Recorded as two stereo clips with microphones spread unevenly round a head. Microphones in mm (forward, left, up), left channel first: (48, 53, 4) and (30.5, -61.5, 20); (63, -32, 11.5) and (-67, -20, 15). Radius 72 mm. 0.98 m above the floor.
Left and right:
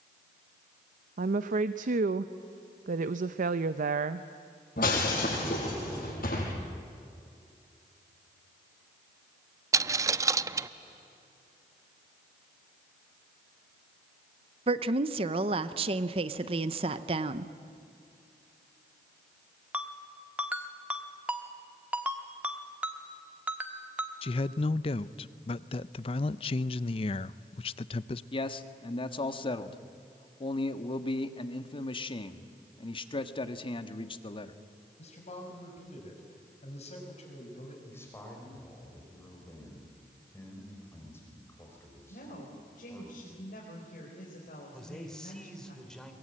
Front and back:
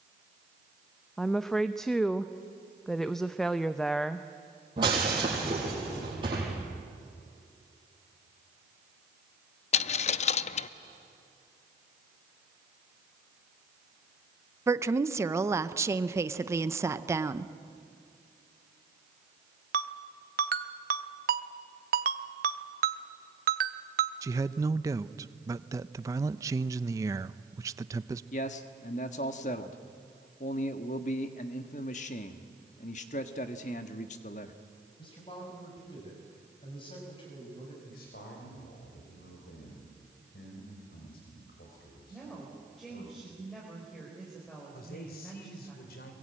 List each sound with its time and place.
1.2 s a woman speaking: 90° right, 0.6 m
4.8 s breaking glass: 115° left, 5.5 m
9.7 s a dropped coin: 40° right, 0.6 m
14.7 s a woman speaking: 125° right, 0.8 m
19.7 s a ringtone: straight behind, 0.9 m
24.2 s a man speaking: 110° left, 0.5 m
28.3 s a man speaking: 35° left, 1.4 m
35.0 s a man speaking: 55° left, 6 m
37.9 s a man speaking: 10° left, 5.5 m
42.1 s a woman speaking: 80° left, 4.5 m
44.7 s a man speaking: 5° right, 3 m